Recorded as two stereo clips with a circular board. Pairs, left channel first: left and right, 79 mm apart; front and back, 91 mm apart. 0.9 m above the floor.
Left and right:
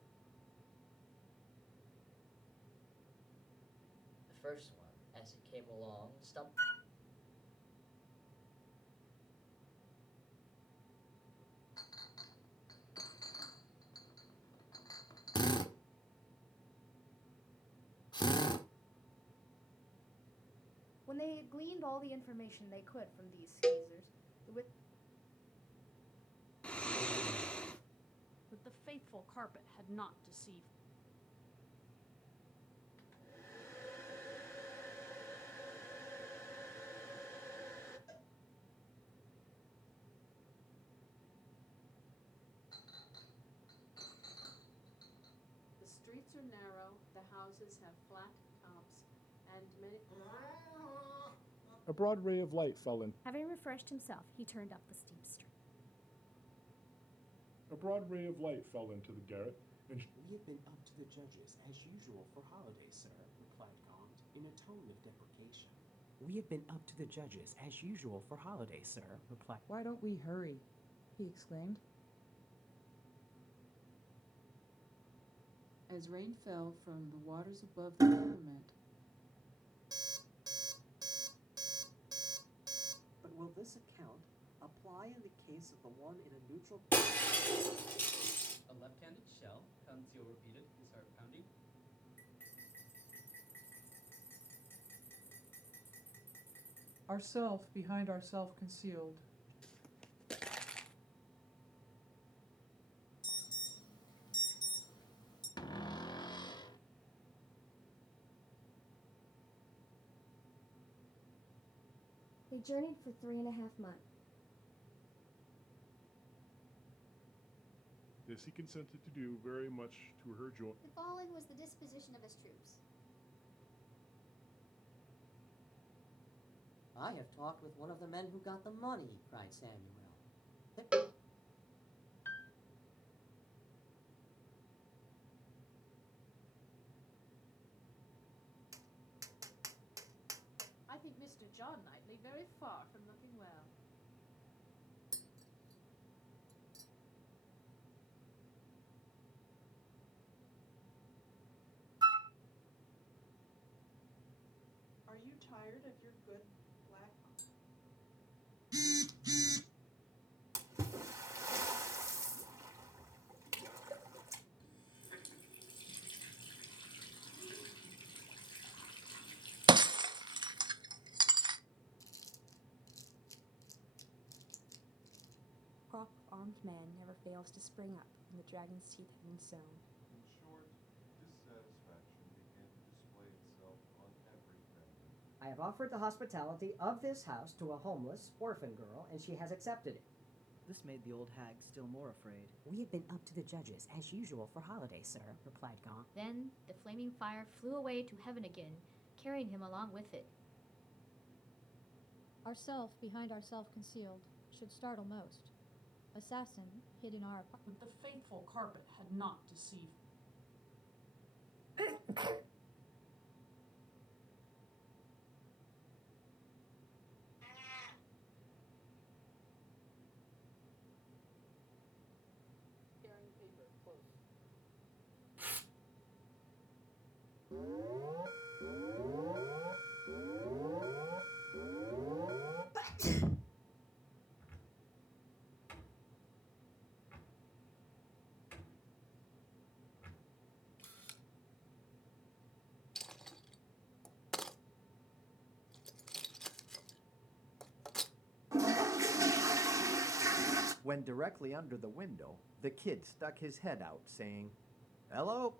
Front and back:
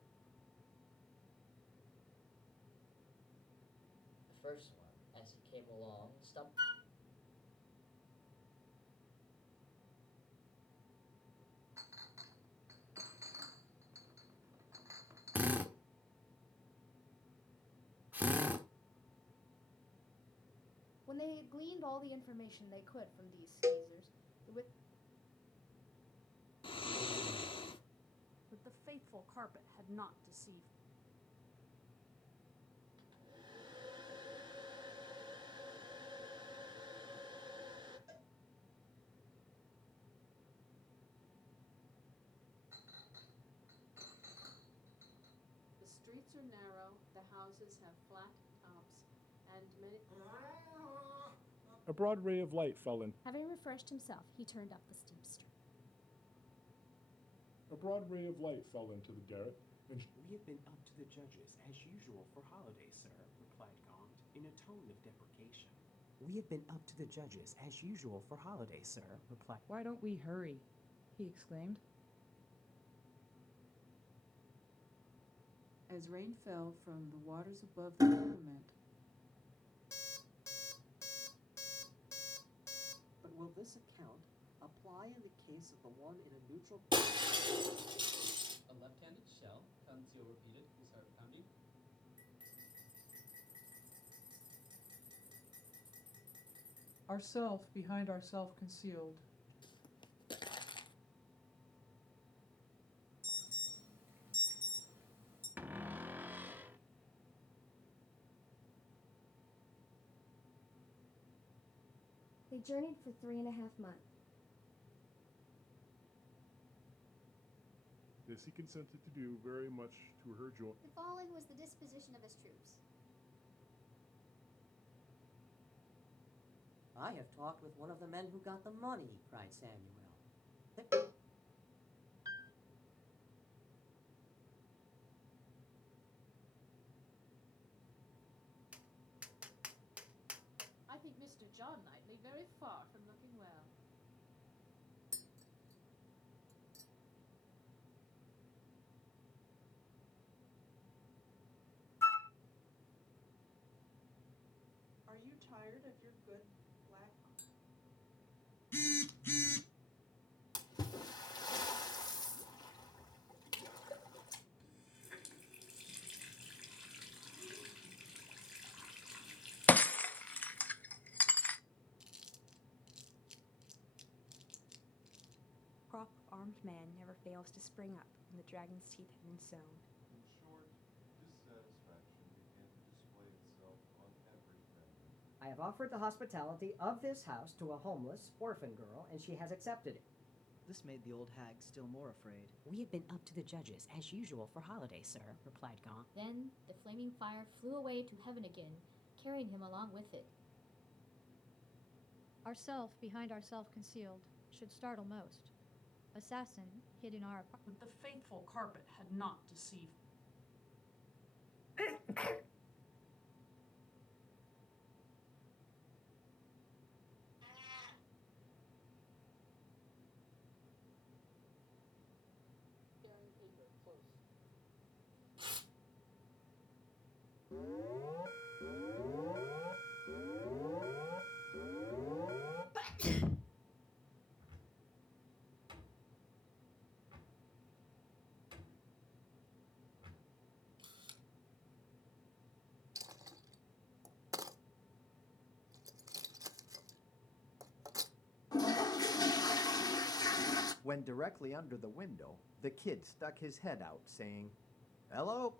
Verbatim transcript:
The first one, as it came along, stopped. When they had gleaned all the information they could from these Caesars, with, but the faithful carpet had not deceived. The streets are narrow, the houses have flat tops, and many... A broad ray of light fell in. Having refreshed himself, he turned up the steep street. A broad ray of light fell into the garret, and... We have been up to the judges, as usual, for holidays, sir, replied Gaunt, in a tone of deprecation. We have been up to the judges, as usual, for holidays, sir, replied... Why don't we hurry? He exclaimed. As rain fell from the waters above the firmament. But will this account apply in the case of the one in a neutral... A left-handed shell, Tanzio repeated, his heart pounding. Ourself behind ourself concealed. They journeyed for three and a half months. This he consented to do very much to her joy. The following was the disposition of his troops. I have talked with one of the men who got the money, cried Samuel. The I think Mister John Knightley very far from looking well. Are you tired of your good black... Crop armed man never fails to spring up when the dragon's teeth have been sown. In short, dissatisfaction began to display itself on every family. I have offered the hospitality of this house to a homeless orphan girl, and she has accepted it. This made the old hag still more afraid. We have been up to the judges, as usual, for holiday, sir, replied Gaunt. Then the flaming fire flew away to heaven again, carrying him along with it. Ourself behind ourself concealed should startle most. Assassin hid in our apartment. But the faithful carpet had not deceived. Carrying paper close. When directly under the window, the kid stuck his head out, saying, "Hello,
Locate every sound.
4.3 s a man speaking: straight ahead, 3.5 m
6.6 s a flute: 140° left, 0.7 m
11.8 s a clink: 125° left, 0.8 m
15.3 s a drill: 110° left, 1.6 m
21.1 s a woman speaking: 35° left, 1.6 m
23.6 s a cowbell: 160° left, 0.8 m
26.6 s snoring: 15° left, 1.2 m
28.5 s a woman speaking: 165° left, 1.0 m
33.0 s a hair dryer: 150° left, 4 m
38.1 s a cowbell: 130° left, 5 m
42.7 s a clink: 120° left, 3 m
45.8 s a woman speaking: 135° left, 3 m
50.1 s crying: 115° left, 5 m
51.9 s a man speaking: 115° left, 0.5 m
53.2 s a woman speaking: 25° left, 0.8 m
57.7 s a man speaking: 25° right, 1.8 m
60.1 s a woman speaking: 70° right, 2.5 m
66.2 s a woman speaking: 145° right, 0.9 m
69.7 s a woman speaking: 110° left, 0.7 m
75.9 s a woman speaking: 125° right, 1.7 m
78.0 s hammering: 130° right, 1.0 m
79.9 s an alarm clock: 60° right, 3 m
83.2 s a man speaking: 140° right, 1.8 m
86.9 s breaking glass: 150° left, 6.5 m
88.7 s a man speaking: 155° left, 5 m
92.2 s cutlery clinking: 150° left, 3 m
97.1 s a woman speaking: 45° right, 1.8 m
99.6 s a pop: 10° left, 1.0 m
103.2 s an alarm: 115° left, 4.5 m
105.6 s a cupboard door: 110° left, 0.8 m
112.5 s a woman speaking: 55° left, 1.4 m
118.3 s a man speaking: 165° left, 0.6 m
120.8 s a woman speaking: 125° left, 2 m
127.0 s a man speaking: 120° left, 2.0 m
130.9 s a cowbell: 155° right, 0.9 m
132.2 s a piano: 140° left, 1.3 m
138.7 s tapping: 110° right, 1.0 m
140.9 s a woman speaking: 135° left, 2.0 m
145.1 s tapping: 130° right, 0.8 m
152.0 s a flute: 60° right, 0.7 m
155.1 s a woman speaking: 125° left, 4 m
157.4 s tapping: 110° left, 1.4 m
158.7 s a phone buzzing: 60° right, 1.4 m
160.6 s a splash: 40° right, 2.5 m
164.6 s a running tap: 95° left, 3.5 m
169.7 s breaking glass: 70° right, 0.5 m
172.0 s chewing: 100° left, 1.2 m
175.9 s a woman speaking: 75° right, 1.0 m
180.1 s a man speaking: 135° left, 6.5 m
185.4 s a man speaking: 120° right, 1.3 m
190.7 s a man speaking: 65° right, 0.9 m
192.7 s a woman speaking: 100° right, 0.9 m
196.2 s a woman speaking: 170° right, 1.5 m
202.4 s a woman speaking: 100° left, 0.8 m
207.7 s a woman speaking: 85° right, 3 m
211.8 s a sneeze: 75° right, 0.8 m
217.4 s a cat meowing: 145° left, 6.5 m
223.0 s tearing paper: 160° right, 2 m
227.5 s an alarm: 55° right, 2.5 m
232.8 s a sneeze: 70° left, 1.0 m
234.4 s a cupboard door: 155° left, 4.5 m
240.8 s a camera shutter: 155° left, 3 m
242.9 s a dropped coin: 170° left, 0.6 m
248.5 s a toilet flushing: 45° right, 1.1 m
250.8 s a man speaking: 45° right, 0.9 m